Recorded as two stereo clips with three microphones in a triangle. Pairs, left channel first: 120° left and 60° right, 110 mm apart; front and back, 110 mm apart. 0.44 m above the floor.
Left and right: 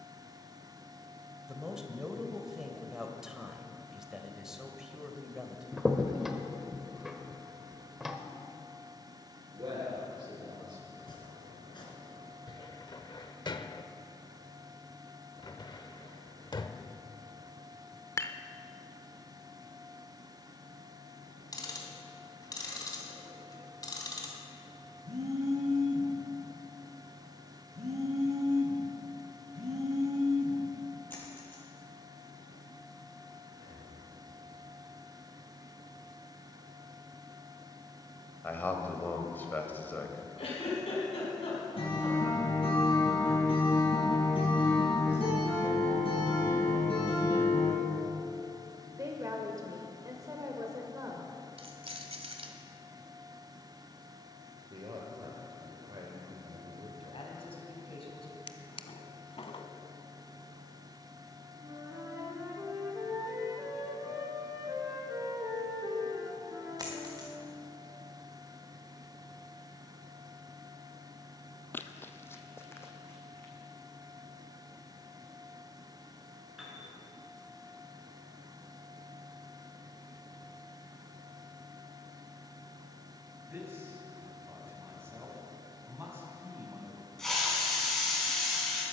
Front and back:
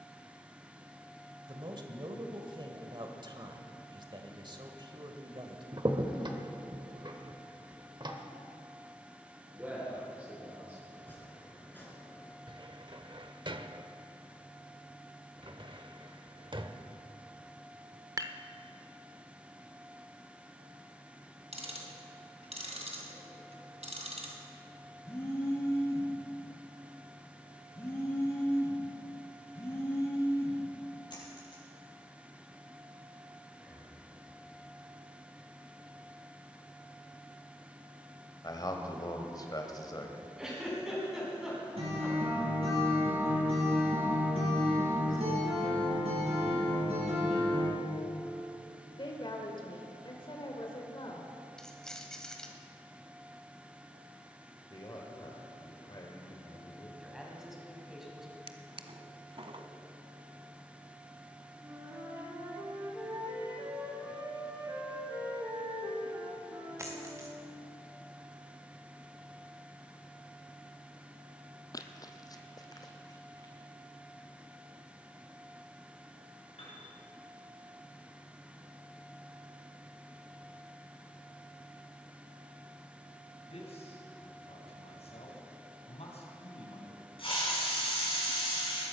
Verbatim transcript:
The most notable thing about time is that it is so purely relative. Well, said Darcy, I hopped along as fast as I could. They rallied me and said I was in love. We are perfectly acquainted with your anticipations. This, I thought to myself, must be my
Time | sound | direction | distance
1.5 | a man speaking | 145° right | 1.7 m
5.7 | a crack | 145° right | 1.2 m
9.5 | a man speaking | 105° right | 6.5 m
10.9 | chopping | 75° left | 3 m
12.5 | a cupboard door | 155° left | 0.7 m
18.2 | dishes clattering | 160° left | 0.8 m
21.5 | ticking | 175° left | 2.5 m
25.0 | a phone buzzing | 65° right | 5 m
31.1 | a dropped coin | 50° left | 6 m
33.5 | breathing | 100° left | 5.5 m
38.4 | a man speaking | 50° left | 1.8 m
40.4 | a giggle | 95° left | 4.5 m
41.8 | a guitar | 155° left | 5.5 m
49.0 | a woman speaking | 15° right | 1.5 m
51.6 | keys jangling | 85° right | 1.6 m
54.7 | a man speaking | 35° right | 1.8 m
57.0 | a man speaking | 95° left | 3.5 m
58.5 | a drawer | 150° left | 0.9 m
61.6 | a flute | 120° right | 3.5 m
66.8 | a dropped coin | 115° right | 3 m
71.7 | running footsteps | 50° left | 0.8 m
76.6 | a piano | 25° left | 5 m
83.5 | a man speaking | 5° left | 3.5 m
87.2 | a hiss | 35° left | 5 m